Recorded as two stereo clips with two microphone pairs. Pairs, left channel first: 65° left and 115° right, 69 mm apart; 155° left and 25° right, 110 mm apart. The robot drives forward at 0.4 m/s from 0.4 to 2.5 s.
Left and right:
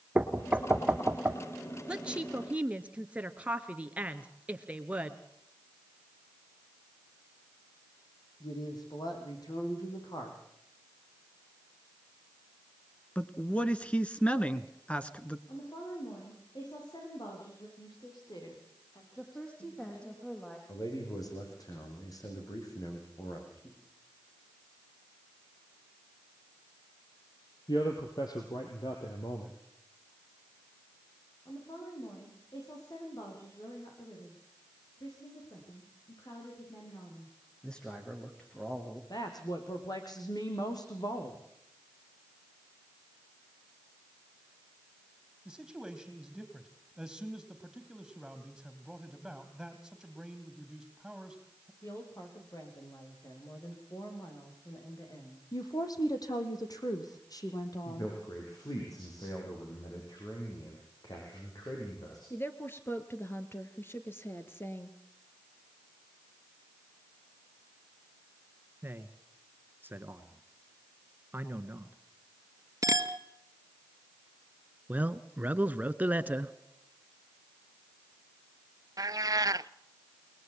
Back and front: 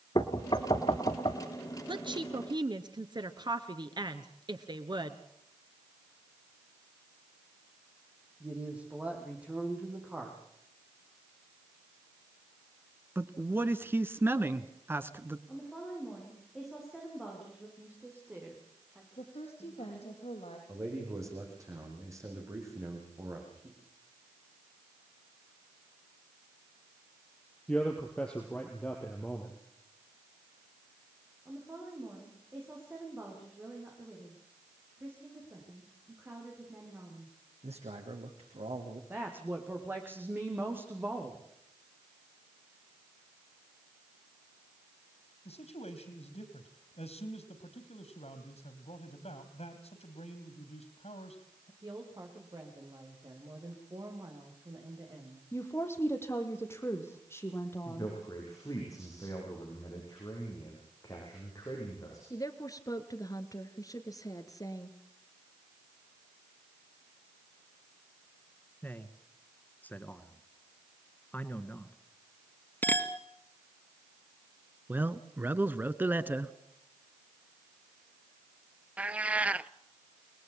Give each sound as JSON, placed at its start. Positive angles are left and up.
{"t": 0.1, "sound": "knocking", "azimuth_deg": 180, "distance_m": 1.7}
{"t": 1.9, "sound": "a woman speaking", "azimuth_deg": -40, "distance_m": 1.8}
{"t": 8.4, "sound": "a man speaking", "azimuth_deg": 55, "distance_m": 7.0}
{"t": 13.2, "sound": "a man speaking", "azimuth_deg": 20, "distance_m": 1.3}
{"t": 15.5, "sound": "a woman speaking", "azimuth_deg": 70, "distance_m": 9.5}
{"t": 17.8, "sound": "a woman speaking", "azimuth_deg": 50, "distance_m": 9.5}
{"t": 19.2, "sound": "a woman speaking", "azimuth_deg": 140, "distance_m": 5.5}
{"t": 20.7, "sound": "a man speaking", "azimuth_deg": 40, "distance_m": 9.0}
{"t": 27.7, "sound": "a man speaking", "azimuth_deg": 75, "distance_m": 3.0}
{"t": 31.4, "sound": "a woman speaking", "azimuth_deg": 50, "distance_m": 9.5}
{"t": 37.6, "sound": "a man speaking", "azimuth_deg": -10, "distance_m": 6.5}
{"t": 39.1, "sound": "a woman speaking", "azimuth_deg": 50, "distance_m": 5.5}
{"t": 45.5, "sound": "a man speaking", "azimuth_deg": 165, "distance_m": 4.5}
{"t": 51.8, "sound": "a woman speaking", "azimuth_deg": 30, "distance_m": 8.5}
{"t": 55.5, "sound": "a woman speaking", "azimuth_deg": 90, "distance_m": 4.0}
{"t": 57.9, "sound": "a man speaking", "azimuth_deg": 100, "distance_m": 8.0}
{"t": 62.3, "sound": "a woman speaking", "azimuth_deg": 110, "distance_m": 2.0}
{"t": 68.8, "sound": "a man speaking", "azimuth_deg": -140, "distance_m": 1.6}
{"t": 72.8, "sound": "a clink", "azimuth_deg": -135, "distance_m": 1.5}
{"t": 74.9, "sound": "a man speaking", "azimuth_deg": -80, "distance_m": 1.1}
{"t": 79.0, "sound": "a cat meowing", "azimuth_deg": -100, "distance_m": 0.5}